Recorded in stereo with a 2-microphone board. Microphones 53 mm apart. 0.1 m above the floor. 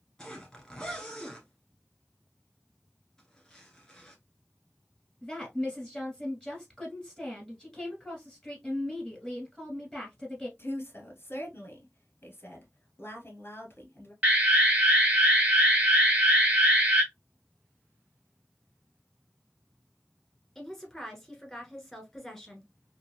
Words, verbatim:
That Missus Johnson just couldn't stand, and she came across the street immediately and called me back to the gate. Do so, certainly, they said, laughing loudly and... In his surprise, he forgot his self-possession.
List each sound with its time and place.
0.2 s a zipper: 10° left (ahead or behind), 0.9 m
5.2 s a woman speaking: 5° left (ahead or behind), 1.2 m
10.6 s a woman speaking: 45° left (ahead or behind), 1.7 m
14.2 s an alarm: 30° right (ahead or behind), 1.0 m
20.6 s a woman speaking: 5° left (ahead or behind), 1.1 m